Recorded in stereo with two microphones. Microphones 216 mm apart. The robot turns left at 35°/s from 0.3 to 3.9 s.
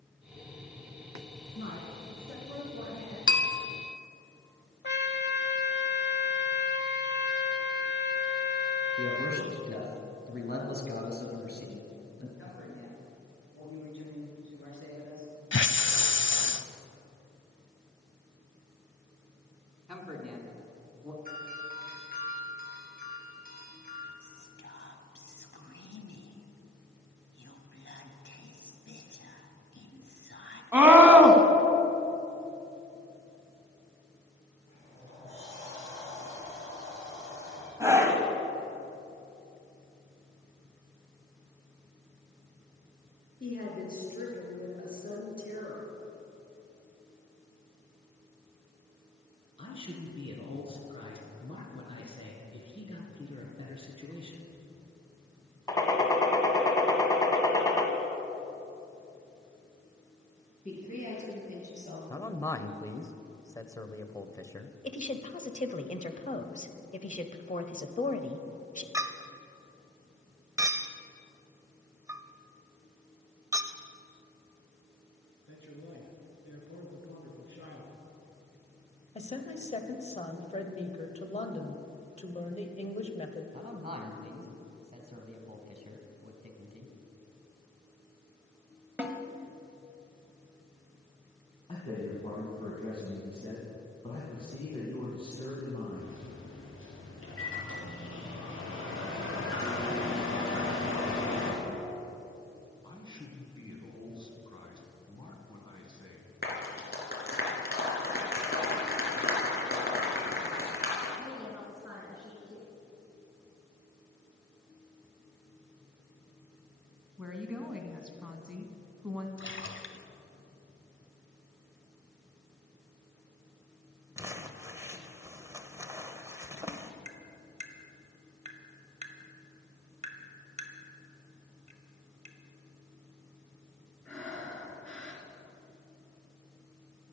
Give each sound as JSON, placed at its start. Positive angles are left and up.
{"t": 1.6, "sound": "a woman speaking", "azimuth_deg": 110, "distance_m": 2.5}
{"t": 3.3, "sound": "a bell", "side_deg": 65, "distance_m": 1.3}
{"t": 4.8, "sound": "a trumpet", "side_deg": 55, "distance_m": 1.0}
{"t": 9.0, "sound": "a man speaking", "side_deg": 50, "distance_m": 3.0}
{"t": 12.4, "sound": "a man speaking", "side_deg": 75, "distance_m": 5.5}
{"t": 15.5, "sound": "a hiss", "side_deg": 65, "distance_m": 0.6}
{"t": 19.9, "sound": "a man speaking", "side_deg": 0, "distance_m": 3.0}
{"t": 21.2, "sound": "a doorbell", "side_deg": 45, "distance_m": 3.5}
{"t": 24.2, "sound": "whispering", "side_deg": 55, "distance_m": 2.0}
{"t": 30.7, "sound": "a scream", "side_deg": -10, "distance_m": 2.5}
{"t": 34.7, "sound": "a sliding door", "side_deg": 30, "distance_m": 7.0}
{"t": 37.8, "sound": "a scream", "side_deg": -15, "distance_m": 2.0}
{"t": 43.4, "sound": "a woman speaking", "side_deg": 40, "distance_m": 4.5}
{"t": 49.6, "sound": "a man speaking", "side_deg": 25, "distance_m": 3.5}
{"t": 55.7, "sound": "a gunshot", "side_deg": 15, "distance_m": 1.8}
{"t": 60.6, "sound": "a woman speaking", "side_deg": 35, "distance_m": 6.0}
{"t": 62.1, "sound": "a man speaking", "side_deg": 15, "distance_m": 0.9}
{"t": 64.8, "sound": "a woman speaking", "side_deg": 35, "distance_m": 1.0}
{"t": 68.9, "sound": "a clink", "side_deg": -15, "distance_m": 0.8}
{"t": 75.5, "sound": "a man speaking", "side_deg": 60, "distance_m": 3.5}
{"t": 79.2, "sound": "a woman speaking", "side_deg": 30, "distance_m": 1.4}
{"t": 83.5, "sound": "a man speaking", "side_deg": -30, "distance_m": 2.5}
{"t": 89.0, "sound": "a snare drum", "side_deg": -5, "distance_m": 1.6}
{"t": 91.7, "sound": "a man speaking", "side_deg": 25, "distance_m": 3.0}
{"t": 96.0, "sound": "a microwave", "side_deg": 75, "distance_m": 5.5}
{"t": 102.8, "sound": "a man speaking", "side_deg": 20, "distance_m": 3.0}
{"t": 106.4, "sound": "a clap", "side_deg": 50, "distance_m": 3.5}
{"t": 111.2, "sound": "a woman speaking", "side_deg": -10, "distance_m": 4.0}
{"t": 117.2, "sound": "a woman speaking", "side_deg": -5, "distance_m": 2.0}
{"t": 119.4, "sound": "a splash", "side_deg": 65, "distance_m": 1.1}
{"t": 124.2, "sound": "crumpling", "side_deg": -15, "distance_m": 1.0}
{"t": 127.0, "sound": "tapping", "side_deg": -30, "distance_m": 1.3}
{"t": 134.1, "sound": "breathing", "side_deg": 5, "distance_m": 3.0}